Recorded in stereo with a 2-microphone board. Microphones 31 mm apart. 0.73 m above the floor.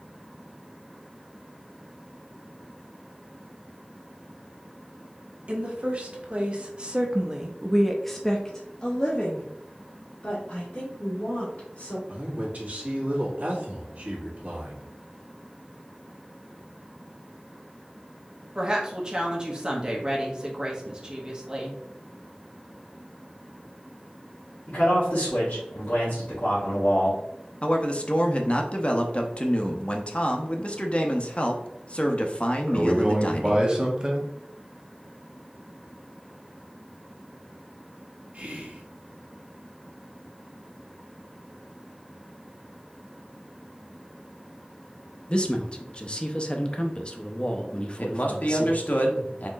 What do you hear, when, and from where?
5.5 s a woman speaking: 45° right (ahead or behind), 1.5 m; by 12.0 s 45° left (ahead or behind), 2.5 m
12.1 s a man speaking: 55° right (ahead or behind), 1.7 m
18.6 s a woman speaking: 25° right (ahead or behind), 1.1 m
24.7 s a man speaking: 55° left (ahead or behind), 1.9 m
27.6 s a man speaking: 40° left (ahead or behind), 0.7 m
32.7 s a man speaking: 25° right (ahead or behind), 1.1 m
38.3 s whispering: 45° right (ahead or behind), 0.8 m
45.3 s a man speaking: 35° left (ahead or behind), 0.6 m
48.0 s a man speaking: 55° left (ahead or behind), 0.9 m